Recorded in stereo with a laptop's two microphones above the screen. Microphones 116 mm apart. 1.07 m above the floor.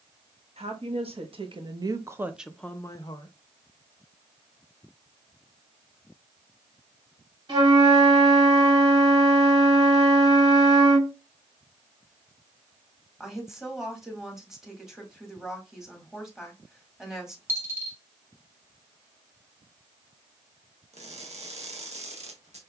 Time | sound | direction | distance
0.6 | a woman speaking | 60° right (ahead or behind) | 1.3 m
7.5 | a flute | 45° right (ahead or behind) | 1.3 m
13.2 | a woman speaking | 5° right (ahead or behind) | 1.7 m
17.5 | a dropped coin | 20° right (ahead or behind) | 0.6 m
20.9 | crushing | 70° right (ahead or behind) | 1.2 m